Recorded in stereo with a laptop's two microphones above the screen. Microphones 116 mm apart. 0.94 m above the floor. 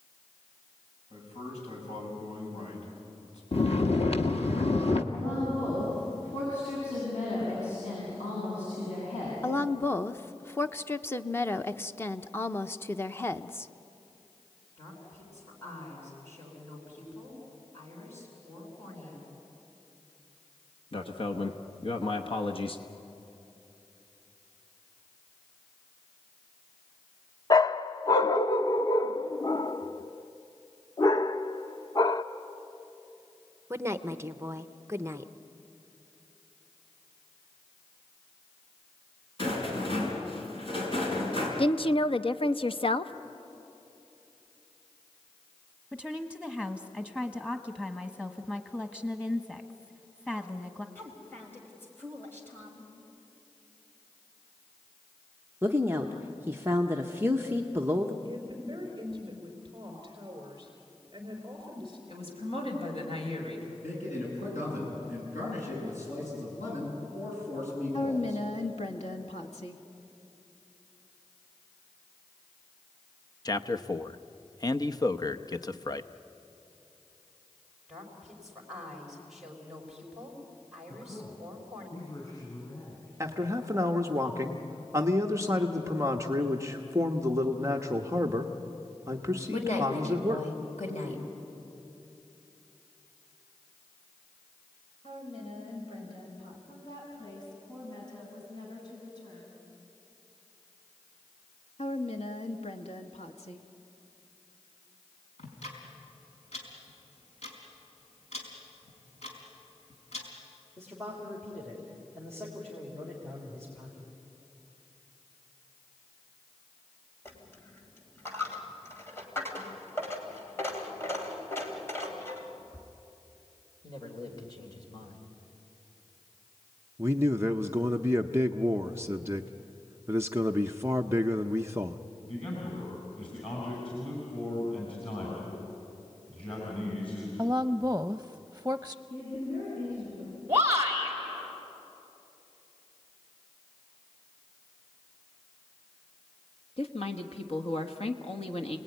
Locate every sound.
1.1 s a man speaking: 70° left (ahead or behind), 7.5 m
3.5 s snoring: 60° left (ahead or behind), 1.3 m
5.1 s a woman speaking: 75° left (ahead or behind), 8 m
9.4 s a woman speaking: 20° left (ahead or behind), 0.7 m
14.8 s a woman speaking: 25° left (ahead or behind), 7.5 m
20.9 s a man speaking: 50° left (ahead or behind), 1.1 m
27.5 s a dog barking: 35° left (ahead or behind), 0.7 m
33.7 s a woman speaking: 25° right (ahead or behind), 0.7 m
39.4 s a rattle: 50° left (ahead or behind), 5.5 m
41.6 s a woman speaking: 50° left (ahead or behind), 0.6 m
45.9 s a woman speaking: 15° left (ahead or behind), 1.4 m
51.0 s a woman speaking: 20° left (ahead or behind), 4.5 m
55.6 s a woman speaking: 20° right (ahead or behind), 0.8 m
58.2 s a woman speaking: 35° right (ahead or behind), 4 m
62.1 s a woman speaking: 60° left (ahead or behind), 5 m
63.8 s a man speaking: 90° left, 9.5 m
67.9 s a woman speaking: 70° left (ahead or behind), 1.8 m
73.5 s a man speaking: 35° left (ahead or behind), 0.7 m
77.9 s a woman speaking: centre (ahead or behind), 5 m
80.9 s a man speaking: 35° left (ahead or behind), 9.5 m
83.2 s a man speaking: 25° right (ahead or behind), 1.0 m
89.5 s a woman speaking: 85° left, 4.5 m
95.0 s a woman speaking: 55° left (ahead or behind), 6 m
96.7 s a woman speaking: 40° left (ahead or behind), 6 m
101.8 s a woman speaking: 65° left (ahead or behind), 1.7 m
105.4 s ticking: 75° left (ahead or behind), 4 m
110.8 s a man speaking: 5° left (ahead or behind), 3 m
117.2 s a dropped coin: 20° left (ahead or behind), 2.5 m
123.8 s a man speaking: 40° left (ahead or behind), 3 m
127.0 s a man speaking: 20° right (ahead or behind), 0.5 m
132.3 s a man speaking: 50° left (ahead or behind), 6.5 m
137.4 s a woman speaking: 20° right (ahead or behind), 0.6 m
139.1 s a woman speaking: 80° left, 8.5 m
140.5 s a shout: 25° right (ahead or behind), 3 m
146.8 s a woman speaking: 60° left (ahead or behind), 1.5 m